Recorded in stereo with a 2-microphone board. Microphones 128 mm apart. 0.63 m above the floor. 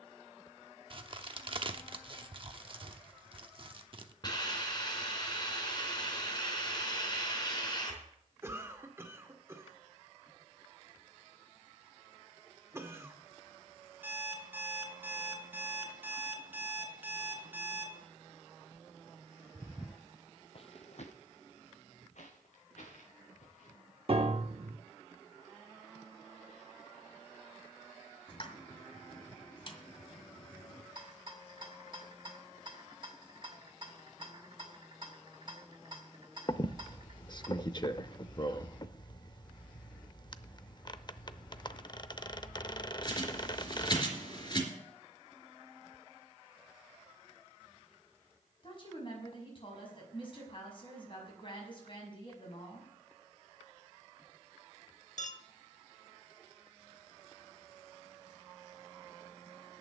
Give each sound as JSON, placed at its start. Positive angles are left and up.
{"t": 0.9, "sound": "a crack", "side_deg": -40, "distance_m": 0.8}
{"t": 4.2, "sound": "a hiss", "side_deg": 35, "distance_m": 4.0}
{"t": 8.4, "sound": "a cough", "side_deg": -20, "distance_m": 1.8}
{"t": 14.0, "sound": "an alarm clock", "side_deg": -15, "distance_m": 3.5}
{"t": 19.6, "sound": "footsteps", "side_deg": -35, "distance_m": 0.7}
{"t": 24.1, "sound": "a piano", "side_deg": -50, "distance_m": 0.7}
{"t": 28.3, "sound": "a pop", "side_deg": 45, "distance_m": 1.5}
{"t": 30.9, "sound": "a rattle", "side_deg": -35, "distance_m": 2.0}
{"t": 36.5, "sound": "a squeak", "side_deg": 35, "distance_m": 0.5}
{"t": 43.0, "sound": "a bird", "side_deg": 35, "distance_m": 4.0}
{"t": 48.6, "sound": "a woman speaking", "side_deg": 40, "distance_m": 6.0}
{"t": 55.2, "sound": "a clink", "side_deg": 70, "distance_m": 1.0}